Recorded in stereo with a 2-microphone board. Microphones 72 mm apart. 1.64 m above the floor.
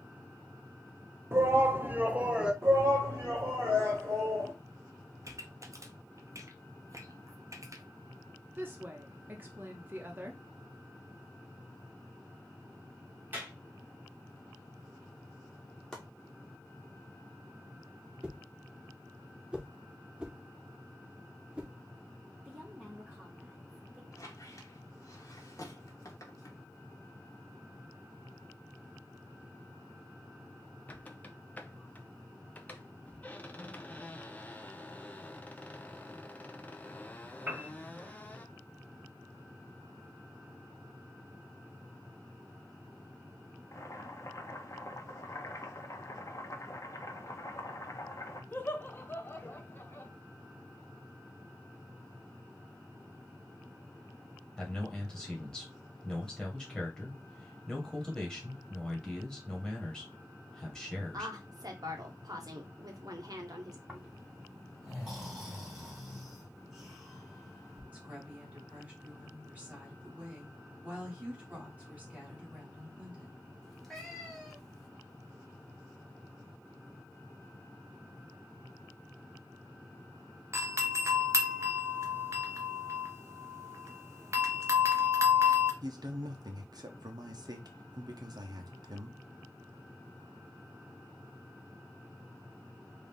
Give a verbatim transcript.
From your heart, from your heart, asshole. This way, explained the other. Have no antecedents, no established character, no cultivation, no ideas, no manners. Have shares. Ah, said Bartle, pausing with one hand on his... Scrubby underbrush grew on either side of the way, while huge rocks were scattered around in abundance. He's done nothing except for my sake and because I asked him.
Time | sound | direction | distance
1.3 | a shout | 35° right (ahead or behind) | 0.7 m
2.6 | a shout | 40° right (ahead or behind) | 1.9 m
5.2 | a pop | 50° right (ahead or behind) | 0.7 m
8.6 | a woman speaking | 25° right (ahead or behind) | 0.7 m
13.3 | a clap | 30° right (ahead or behind) | 1.4 m
15.9 | chopping | 5° left (ahead or behind) | 1.3 m
18.2 | a whoosh | 15° right (ahead or behind) | 0.7 m
22.4 | a woman speaking | 20° right (ahead or behind) | 1.0 m
24.1 | a squeak | 50° left (ahead or behind) | 1.1 m
30.9 | a squeak | 20° left (ahead or behind) | 0.6 m
37.5 | a piano | 25° right (ahead or behind) | 1.2 m
43.7 | boiling | 45° left (ahead or behind) | 0.9 m
48.5 | laughter | 30° left (ahead or behind) | 0.6 m
54.6 | a man speaking | 5° left (ahead or behind) | 1.6 m
61.1 | a woman speaking | 60° right (ahead or behind) | 1.2 m
63.9 | snoring | 10° right (ahead or behind) | 2.5 m
67.9 | a woman speaking | 20° right (ahead or behind) | 2.5 m
73.6 | a cat meowing | 5° left (ahead or behind) | 1.3 m
80.5 | a doorbell | 40° right (ahead or behind) | 0.9 m
85.8 | a man speaking | 70° right (ahead or behind) | 0.9 m